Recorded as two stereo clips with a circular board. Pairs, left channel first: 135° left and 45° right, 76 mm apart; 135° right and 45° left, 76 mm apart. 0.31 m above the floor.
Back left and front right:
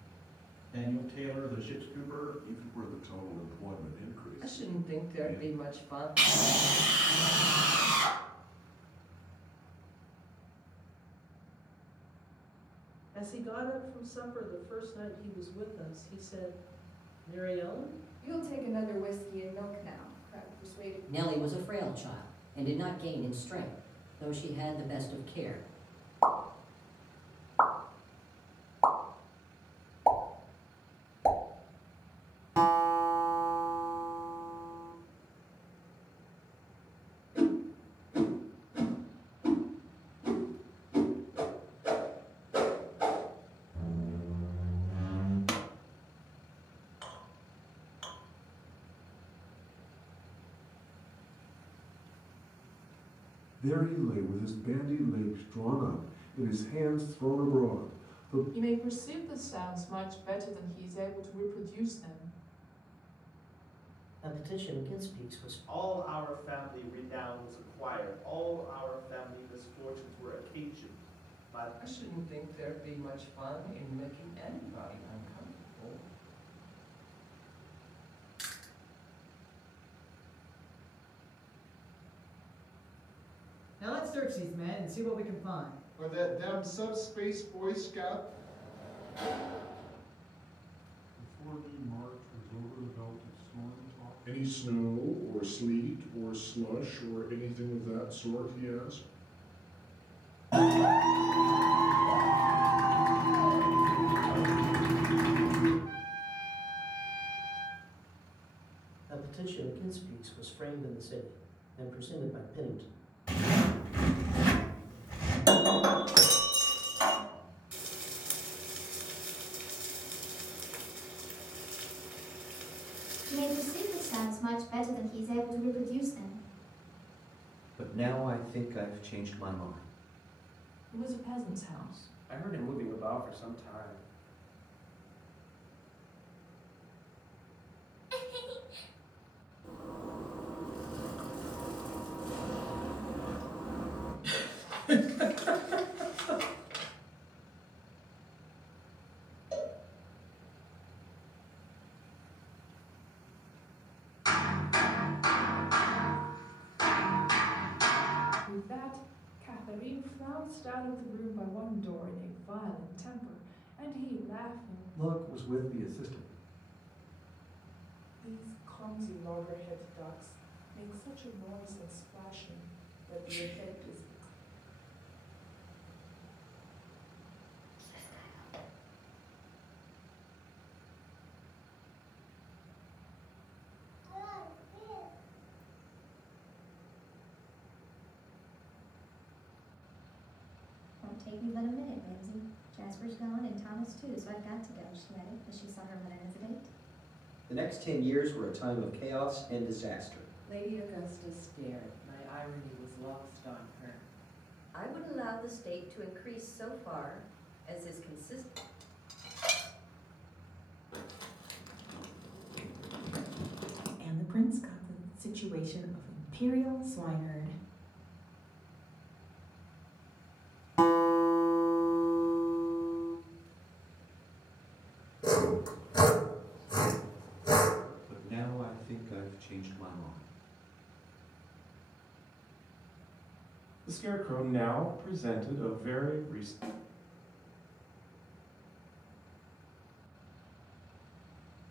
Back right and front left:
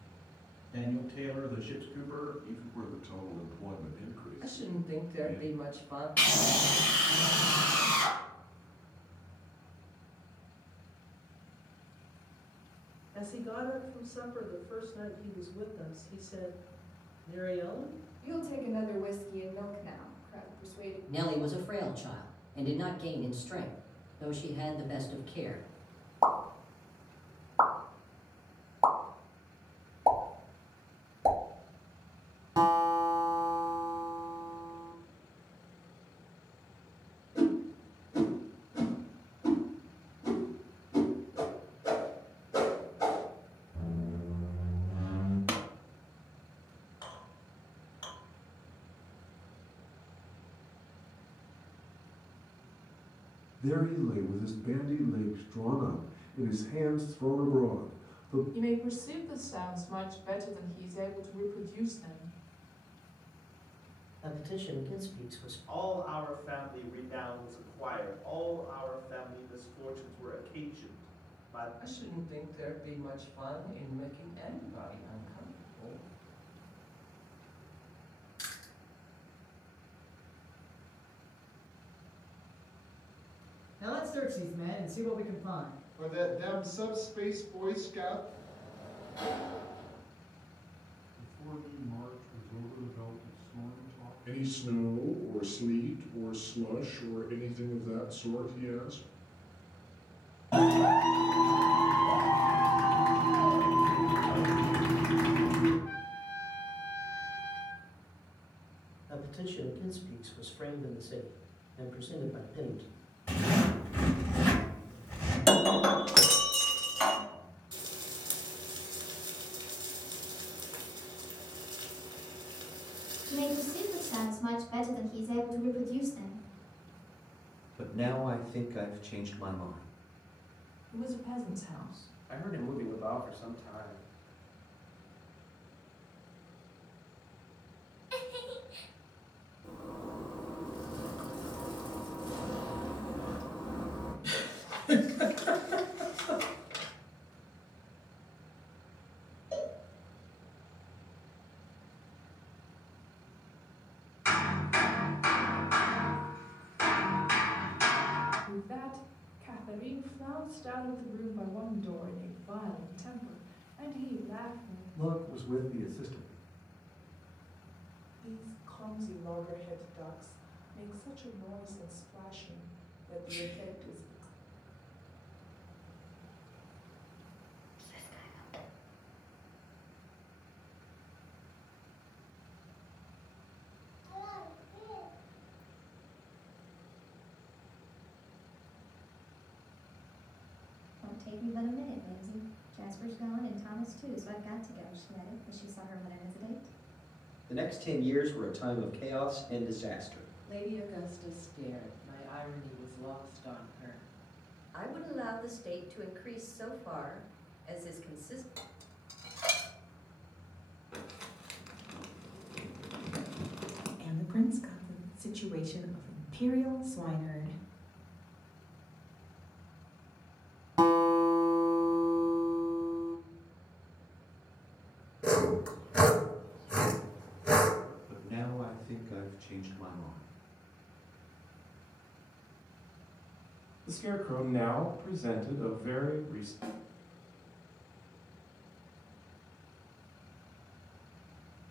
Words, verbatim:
Daniel Taylor, the ship's cooper. Even for the total employment increase. I shouldn't think there'd be much fun. As he got up from supper the first night he was with us, he said, Mary Ellen? You'll take another whiskey and milk now, Crabbe persuaded. Nellie was a frail child and did not gain in strength, though she had the best of care. There he lay with his bandy legs drawn up and his hands thrown abroad. The he may perceive the sounds much better than he is able to reproduce them. The petition against Pepys was all our family renown was acquired, all our family misfortunes were occasioned. But I shouldn't think there'd be much fun in making anybody uncomfortable. Now let's search these men and see what we can find. Or that damn subspace Boy Scout. Before he marched was over the belt of snow and talk. Any snow or sleet or slush or anything of that sort, he asked. A petition against Pepys was framed in the city and presented by Pennington. He may perceive the sounds much better than he is able to reproduce them. But now I think I've changed my mind. It was a peasant's house. I heard him moving about for some time. With that, Catherine flounced out of the room by one door in a violent temper, and he, laughing, Luck was with the assistant. These clumsy loggerhead ducks make such a noise and splashing that the effect is take me but a minute, Ramsey. Jasper's gone and Thomas too, so I've got to go, she added, as she saw her letter as a date. The next ten years were a time of chaos and disaster. Lady Augusta stared. My irony was lost on her. I would allow the state to increase so far as is consistent. And the prince got the situation of imperial swineherd. Changed my mind. The Scarecrow now presented a very recent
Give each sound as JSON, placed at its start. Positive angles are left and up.
{"t": 0.7, "sound": "a man speaking", "azimuth_deg": -140, "distance_m": 2.0}
{"t": 2.4, "sound": "a man speaking", "azimuth_deg": 170, "distance_m": 1.8}
{"t": 4.4, "sound": "a woman speaking", "azimuth_deg": 75, "distance_m": 1.0}
{"t": 6.2, "sound": "a scream", "azimuth_deg": -100, "distance_m": 1.1}
{"t": 13.1, "sound": "a woman speaking", "azimuth_deg": -175, "distance_m": 1.0}
{"t": 18.2, "sound": "a woman speaking", "azimuth_deg": -145, "distance_m": 2.0}
{"t": 21.1, "sound": "a man speaking", "azimuth_deg": -70, "distance_m": 1.4}
{"t": 26.2, "sound": "a pop", "azimuth_deg": 60, "distance_m": 0.6}
{"t": 32.6, "sound": "a guitar", "azimuth_deg": 10, "distance_m": 0.6}
{"t": 37.4, "sound": "a whoosh", "azimuth_deg": -115, "distance_m": 1.1}
{"t": 43.7, "sound": "a squeak", "azimuth_deg": -135, "distance_m": 1.6}
{"t": 45.5, "sound": "a pop", "azimuth_deg": 40, "distance_m": 0.6}
{"t": 47.0, "sound": "a clink", "azimuth_deg": -140, "distance_m": 1.6}
{"t": 53.6, "sound": "a man speaking", "azimuth_deg": -15, "distance_m": 1.0}
{"t": 58.5, "sound": "a woman speaking", "azimuth_deg": -155, "distance_m": 1.9}
{"t": 64.2, "sound": "a man speaking", "azimuth_deg": -50, "distance_m": 1.3}
{"t": 65.7, "sound": "a man speaking", "azimuth_deg": 175, "distance_m": 1.2}
{"t": 71.8, "sound": "a woman speaking", "azimuth_deg": -140, "distance_m": 1.7}
{"t": 78.4, "sound": "chewing", "azimuth_deg": -125, "distance_m": 0.8}
{"t": 83.8, "sound": "a man speaking", "azimuth_deg": 25, "distance_m": 1.4}
{"t": 86.0, "sound": "a woman speaking", "azimuth_deg": 70, "distance_m": 1.3}
{"t": 88.3, "sound": "a sliding door", "azimuth_deg": -140, "distance_m": 2.0}
{"t": 91.2, "sound": "a man speaking", "azimuth_deg": -135, "distance_m": 1.9}
{"t": 94.2, "sound": "a man speaking", "azimuth_deg": -40, "distance_m": 1.6}
{"t": 100.5, "sound": "a clap", "azimuth_deg": -85, "distance_m": 1.6}
{"t": 105.8, "sound": "a trumpet", "azimuth_deg": -70, "distance_m": 0.7}
{"t": 109.1, "sound": "a man speaking", "azimuth_deg": -90, "distance_m": 1.4}
{"t": 113.3, "sound": "a zipper", "azimuth_deg": -165, "distance_m": 1.8}
{"t": 115.5, "sound": "breaking glass", "azimuth_deg": -50, "distance_m": 0.6}
{"t": 117.7, "sound": "frying", "azimuth_deg": 25, "distance_m": 0.7}
{"t": 123.3, "sound": "a woman speaking", "azimuth_deg": -125, "distance_m": 2.0}
{"t": 127.8, "sound": "a man speaking", "azimuth_deg": -25, "distance_m": 1.1}
{"t": 130.9, "sound": "a woman speaking", "azimuth_deg": -120, "distance_m": 1.8}
{"t": 132.3, "sound": "a man speaking", "azimuth_deg": -100, "distance_m": 1.1}
{"t": 138.1, "sound": "a giggle", "azimuth_deg": -175, "distance_m": 1.5}
{"t": 139.6, "sound": "a zipper", "azimuth_deg": -145, "distance_m": 1.1}
{"t": 144.2, "sound": "a giggle", "azimuth_deg": -115, "distance_m": 1.0}
{"t": 149.5, "sound": "a cowbell", "azimuth_deg": -100, "distance_m": 1.0}
{"t": 154.2, "sound": "hammering", "azimuth_deg": 165, "distance_m": 1.0}
{"t": 158.5, "sound": "a woman speaking", "azimuth_deg": 100, "distance_m": 0.9}
{"t": 164.9, "sound": "a man speaking", "azimuth_deg": -100, "distance_m": 1.2}
{"t": 168.2, "sound": "a woman speaking", "azimuth_deg": -70, "distance_m": 1.5}
{"t": 173.3, "sound": "whispering", "azimuth_deg": -135, "distance_m": 1.8}
{"t": 177.8, "sound": "whispering", "azimuth_deg": -65, "distance_m": 1.3}
{"t": 184.0, "sound": "a child speaking", "azimuth_deg": -110, "distance_m": 1.1}
{"t": 191.0, "sound": "a woman speaking", "azimuth_deg": 50, "distance_m": 1.0}
{"t": 197.5, "sound": "a man speaking", "azimuth_deg": -80, "distance_m": 1.2}
{"t": 200.5, "sound": "a woman speaking", "azimuth_deg": -80, "distance_m": 1.3}
{"t": 204.7, "sound": "a woman speaking", "azimuth_deg": 125, "distance_m": 0.9}
{"t": 208.6, "sound": "dishes clattering", "azimuth_deg": 30, "distance_m": 0.7}
{"t": 210.9, "sound": "crumpling", "azimuth_deg": 130, "distance_m": 0.5}
{"t": 214.0, "sound": "a woman speaking", "azimuth_deg": -35, "distance_m": 0.9}
{"t": 220.8, "sound": "a guitar", "azimuth_deg": 80, "distance_m": 0.5}
{"t": 225.2, "sound": "sawing", "azimuth_deg": 150, "distance_m": 1.1}
{"t": 228.1, "sound": "a man speaking", "azimuth_deg": -20, "distance_m": 1.5}
{"t": 233.9, "sound": "a man speaking", "azimuth_deg": -150, "distance_m": 1.3}
{"t": 236.6, "sound": "a snare drum", "azimuth_deg": 15, "distance_m": 1.1}